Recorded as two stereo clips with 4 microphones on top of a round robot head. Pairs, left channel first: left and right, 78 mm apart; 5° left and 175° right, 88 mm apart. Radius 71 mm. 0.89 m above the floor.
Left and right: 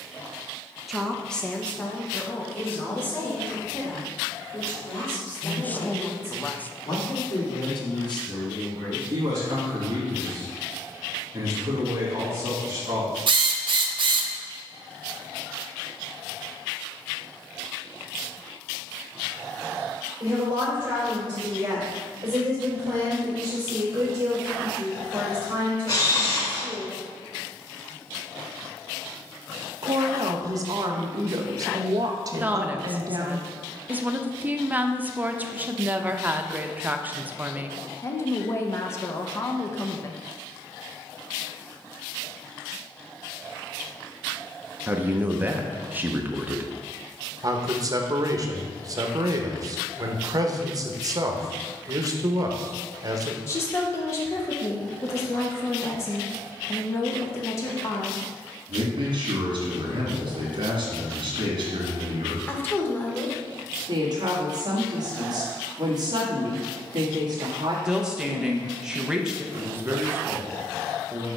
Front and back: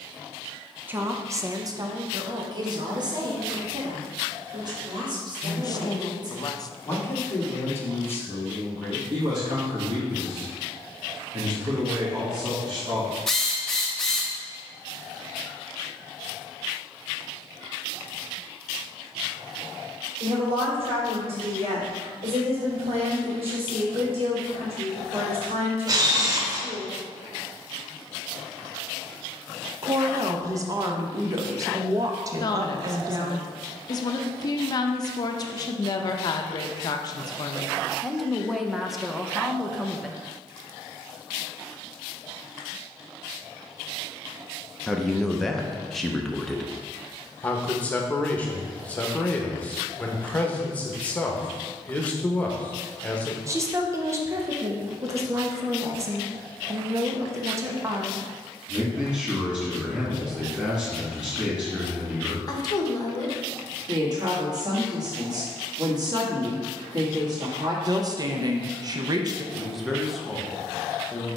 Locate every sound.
0.9 s a woman speaking: 175° right, 0.7 m; by 6.4 s 150° left, 3.5 m
5.4 s a man speaking: 25° left, 0.7 m
6.8 s a man speaking: 70° left, 1.9 m
9.1 s a man speaking: 145° right, 1.6 m
13.3 s a drill: 80° right, 0.6 m
20.2 s a woman speaking: 160° right, 2.5 m
25.9 s a camera shutter: 150° left, 0.7 m
29.8 s a woman speaking: 125° right, 0.6 m
32.4 s a woman speaking: 25° right, 0.6 m
38.0 s a woman speaking: 95° left, 0.8 m
44.9 s a man speaking: 80° right, 0.7 m
47.4 s a man speaking: 65° right, 0.9 m
53.5 s a woman speaking: 135° left, 1.1 m
58.7 s a man speaking: 95° right, 2.0 m
62.5 s a woman speaking: 35° left, 1.3 m
63.9 s a woman speaking: 130° right, 1.5 m
67.8 s a woman speaking: 170° right, 0.8 m
69.5 s a man speaking: 85° right, 1.0 m